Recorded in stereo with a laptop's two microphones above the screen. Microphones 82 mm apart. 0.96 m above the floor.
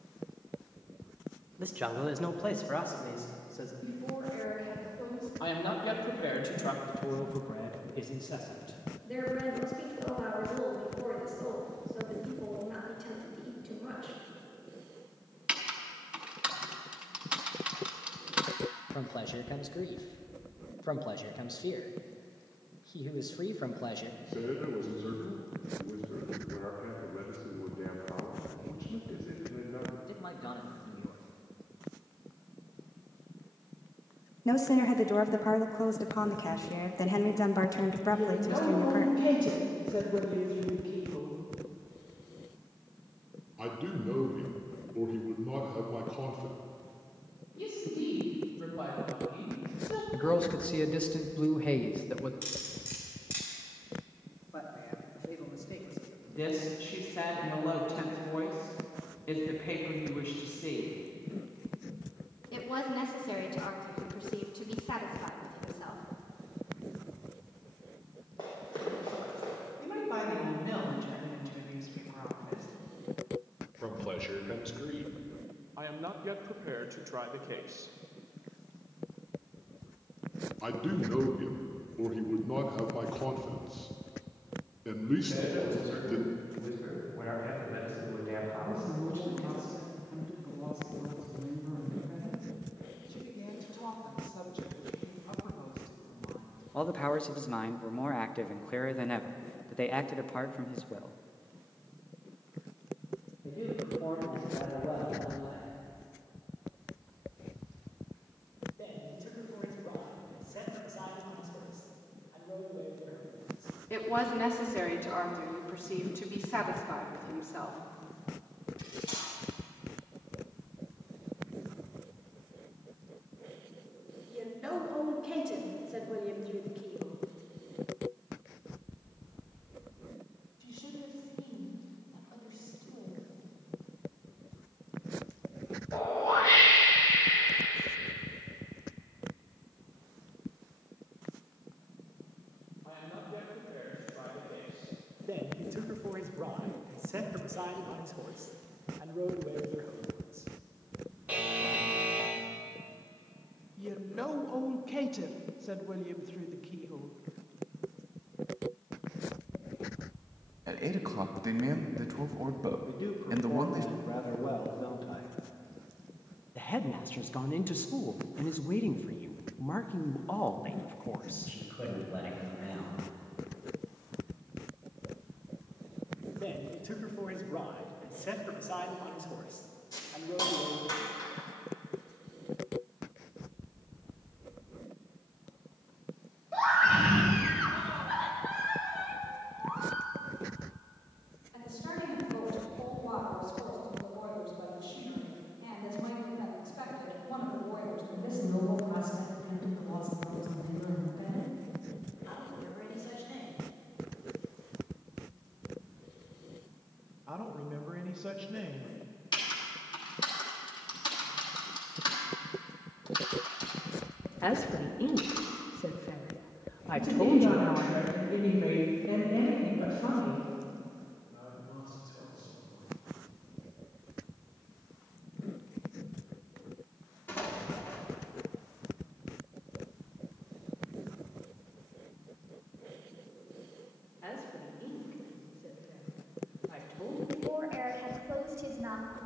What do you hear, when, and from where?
1.6 s a man speaking: 30° right (ahead or behind), 0.7 m; by 3.7 s 40° left (ahead or behind), 1.5 m
3.8 s a woman speaking: 65° left (ahead or behind), 3 m
5.4 s a woman speaking: 65° left (ahead or behind), 1.5 m
6.8 s a man speaking: 55° left (ahead or behind), 0.9 m
9.0 s a woman speaking: centre (ahead or behind), 4.5 m
15.5 s typing on a keyboard: 15° right (ahead or behind), 0.6 m
18.9 s a man speaking: 50° left (ahead or behind), 0.5 m
24.2 s a man speaking: 45° left (ahead or behind), 1.1 m
30.1 s a man speaking: 60° left (ahead or behind), 1.1 m
34.5 s a woman speaking: 40° left (ahead or behind), 0.6 m
38.1 s a woman speaking: 65° left (ahead or behind), 2 m
43.6 s a man speaking: 5° right (ahead or behind), 2.5 m
47.5 s a woman speaking: 75° left (ahead or behind), 2.5 m
50.1 s a man speaking: 15° left (ahead or behind), 0.6 m
52.4 s cutlery clinking: 20° left (ahead or behind), 2.5 m
54.5 s a man speaking: 40° left (ahead or behind), 1.4 m
56.3 s a woman speaking: 25° left (ahead or behind), 1.0 m
62.5 s a woman speaking: 75° left (ahead or behind), 1.5 m
68.4 s running footsteps: 75° left (ahead or behind), 3.5 m
69.8 s a woman speaking: 45° left (ahead or behind), 3.5 m
73.8 s a man speaking: 10° left (ahead or behind), 1.4 m
75.8 s a woman speaking: 40° right (ahead or behind), 0.5 m
80.6 s a man speaking: centre (ahead or behind), 0.8 m
85.2 s a man speaking: 30° left (ahead or behind), 4 m
88.5 s a woman speaking: 5° right (ahead or behind), 1.9 m
93.1 s a woman speaking: 65° left (ahead or behind), 1.5 m
96.7 s a man speaking: 15° left (ahead or behind), 0.5 m
103.4 s a man speaking: 75° left (ahead or behind), 2 m
108.8 s a man speaking: 55° left (ahead or behind), 4 m
113.9 s a woman speaking: 30° left (ahead or behind), 1.8 m
118.8 s cutlery clinking: 75° left (ahead or behind), 4 m
124.3 s a woman speaking: 5° right (ahead or behind), 2.5 m
130.6 s a woman speaking: 60° left (ahead or behind), 2 m
135.9 s a whoosh: 45° left (ahead or behind), 1.3 m
142.8 s a woman speaking: 75° left (ahead or behind), 2.5 m
145.3 s a man speaking: 30° right (ahead or behind), 0.7 m
151.3 s a buzzer: 20° right (ahead or behind), 0.7 m
153.8 s a woman speaking: centre (ahead or behind), 0.5 m
160.7 s a man speaking: 45° right (ahead or behind), 0.7 m
162.9 s a man speaking: 60° left (ahead or behind), 1.3 m
166.6 s a woman speaking: 25° left (ahead or behind), 0.6 m
171.5 s a man speaking: 20° left (ahead or behind), 4.5 m
176.4 s a man speaking: 20° left (ahead or behind), 1.3 m
179.9 s a hiss: 55° left (ahead or behind), 1.9 m
186.5 s a scream: 10° left (ahead or behind), 2.5 m
191.5 s a woman speaking: 85° left, 4.5 m
198.1 s a woman speaking: 85° left, 4.5 m
202.2 s a man speaking: 35° left (ahead or behind), 3.5 m
207.3 s a man speaking: 10° right (ahead or behind), 0.5 m
209.3 s typing on a keyboard: 65° left (ahead or behind), 1.4 m
214.4 s a woman speaking: 30° left (ahead or behind), 0.7 m
216.9 s a woman speaking: 70° left (ahead or behind), 3 m
221.3 s a man speaking: 65° left (ahead or behind), 4 m
227.3 s an explosion: 25° left (ahead or behind), 1.1 m
234.2 s a woman speaking: 30° left (ahead or behind), 3.5 m
237.3 s a woman speaking: 35° right (ahead or behind), 1.0 m